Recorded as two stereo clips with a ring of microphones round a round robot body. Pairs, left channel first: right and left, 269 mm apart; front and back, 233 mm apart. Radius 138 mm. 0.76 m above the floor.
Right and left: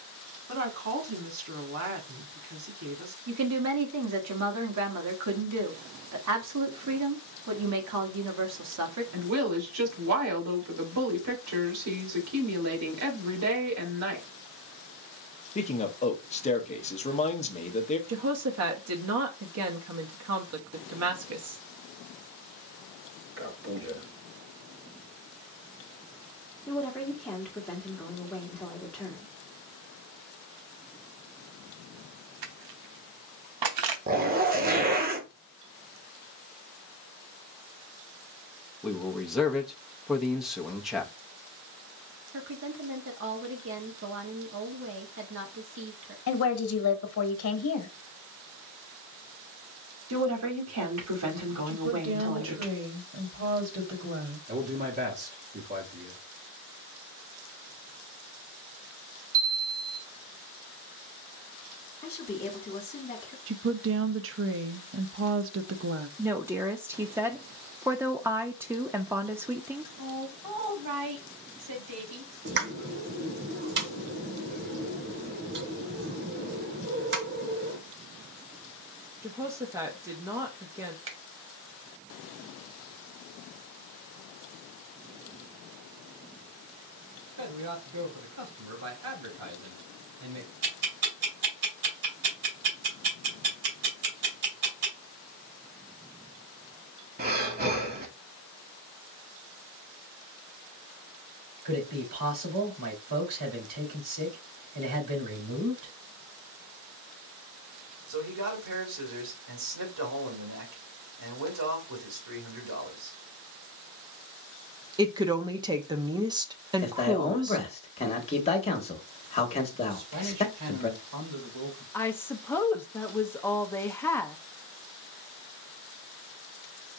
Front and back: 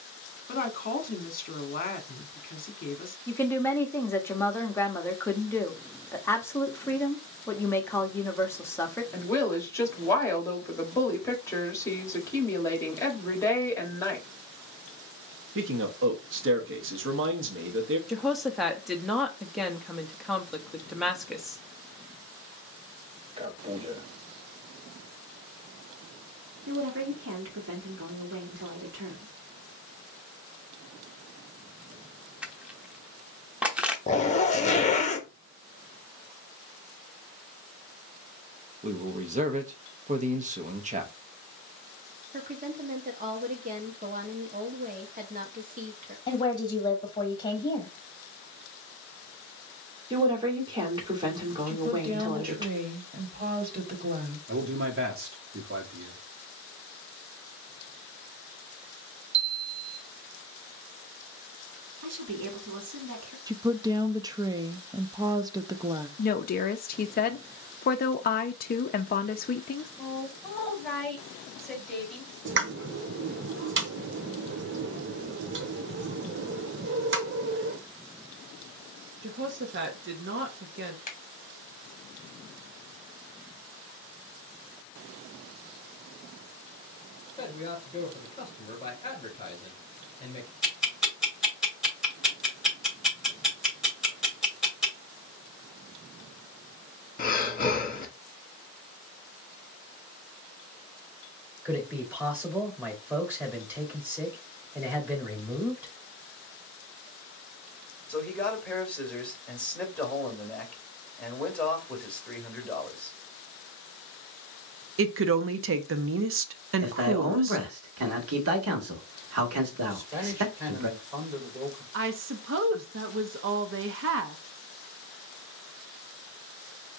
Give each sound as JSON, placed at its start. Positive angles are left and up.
{"t": 0.5, "sound": "a woman speaking", "azimuth_deg": 50, "distance_m": 1.5}
{"t": 3.3, "sound": "a woman speaking", "azimuth_deg": 80, "distance_m": 1.2}
{"t": 9.1, "sound": "a woman speaking", "azimuth_deg": 75, "distance_m": 2.0}
{"t": 15.6, "sound": "a man speaking", "azimuth_deg": -155, "distance_m": 0.8}
{"t": 18.1, "sound": "a woman speaking", "azimuth_deg": 90, "distance_m": 0.9}
{"t": 23.4, "sound": "a man speaking", "azimuth_deg": 120, "distance_m": 1.8}
{"t": 26.7, "sound": "a woman speaking", "azimuth_deg": -175, "distance_m": 1.6}
{"t": 32.4, "sound": "crushing", "azimuth_deg": 95, "distance_m": 0.9}
{"t": 34.1, "sound": "a zipper", "azimuth_deg": 45, "distance_m": 1.0}
{"t": 38.8, "sound": "a man speaking", "azimuth_deg": 175, "distance_m": 0.9}
{"t": 42.3, "sound": "a woman speaking", "azimuth_deg": 130, "distance_m": 1.5}
{"t": 46.3, "sound": "a woman speaking", "azimuth_deg": -70, "distance_m": 1.2}
{"t": 50.1, "sound": "a woman speaking", "azimuth_deg": 110, "distance_m": 2.5}
{"t": 51.7, "sound": "a woman speaking", "azimuth_deg": 130, "distance_m": 2.0}
{"t": 54.5, "sound": "a man speaking", "azimuth_deg": 140, "distance_m": 1.6}
{"t": 59.3, "sound": "a chime", "azimuth_deg": 145, "distance_m": 1.8}
{"t": 62.0, "sound": "a woman speaking", "azimuth_deg": -155, "distance_m": 1.8}
{"t": 63.5, "sound": "a woman speaking", "azimuth_deg": 110, "distance_m": 0.7}
{"t": 66.2, "sound": "a woman speaking", "azimuth_deg": 15, "distance_m": 0.5}
{"t": 70.0, "sound": "a woman speaking", "azimuth_deg": 90, "distance_m": 3.5}
{"t": 72.5, "sound": "a pop", "azimuth_deg": 140, "distance_m": 0.9}
{"t": 79.2, "sound": "a woman speaking", "azimuth_deg": 165, "distance_m": 0.9}
{"t": 81.1, "sound": "a finger snap", "azimuth_deg": 50, "distance_m": 1.4}
{"t": 87.4, "sound": "a man speaking", "azimuth_deg": 70, "distance_m": 3.5}
{"t": 90.6, "sound": "ticking", "azimuth_deg": 90, "distance_m": 2.5}
{"t": 97.2, "sound": "breathing", "azimuth_deg": 45, "distance_m": 1.4}
{"t": 101.7, "sound": "a man speaking", "azimuth_deg": 100, "distance_m": 2.5}
{"t": 108.1, "sound": "a man speaking", "azimuth_deg": 85, "distance_m": 3.0}
{"t": 115.0, "sound": "a woman speaking", "azimuth_deg": 165, "distance_m": 0.7}
{"t": 116.8, "sound": "a man speaking", "azimuth_deg": -155, "distance_m": 1.4}
{"t": 119.9, "sound": "a man speaking", "azimuth_deg": 100, "distance_m": 3.0}
{"t": 121.9, "sound": "a woman speaking", "azimuth_deg": -170, "distance_m": 0.7}